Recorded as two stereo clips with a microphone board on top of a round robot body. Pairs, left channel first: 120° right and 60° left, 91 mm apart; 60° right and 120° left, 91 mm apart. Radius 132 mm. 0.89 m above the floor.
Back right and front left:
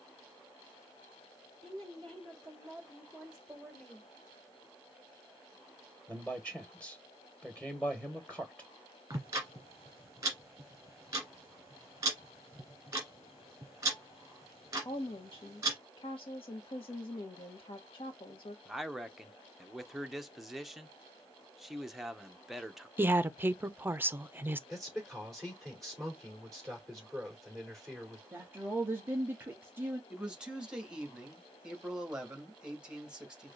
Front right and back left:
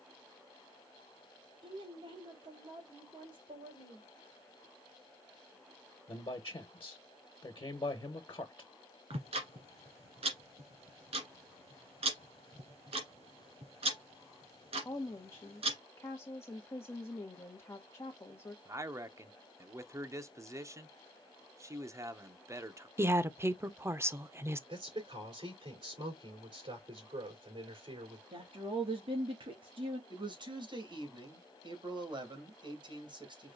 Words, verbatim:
In the name of the love he once bore me. Then by chance there came by him a cart. All mansions, castles, and prisons in England have chapels or... I reckon that with her disposition, she was having a better time. He had a paper parcel in his... That's because he thinks smoking would stop his growth and interfere with... After all there's been betwixt you... It was Tuesday evening, April eleventh, eighteen sixty-four.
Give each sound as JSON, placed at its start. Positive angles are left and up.
{"t": 1.6, "sound": "a woman speaking", "azimuth_deg": 155, "distance_m": 3.0}
{"t": 6.1, "sound": "a man speaking", "azimuth_deg": -45, "distance_m": 1.3}
{"t": 9.1, "sound": "ticking", "azimuth_deg": 120, "distance_m": 1.7}
{"t": 14.8, "sound": "a woman speaking", "azimuth_deg": -115, "distance_m": 1.1}
{"t": 18.6, "sound": "a man speaking", "azimuth_deg": 145, "distance_m": 0.9}
{"t": 23.0, "sound": "a woman speaking", "azimuth_deg": 100, "distance_m": 0.7}
{"t": 24.7, "sound": "a man speaking", "azimuth_deg": 155, "distance_m": 3.0}
{"t": 28.3, "sound": "a woman speaking", "azimuth_deg": 125, "distance_m": 2.5}
{"t": 30.1, "sound": "a man speaking", "azimuth_deg": 140, "distance_m": 1.9}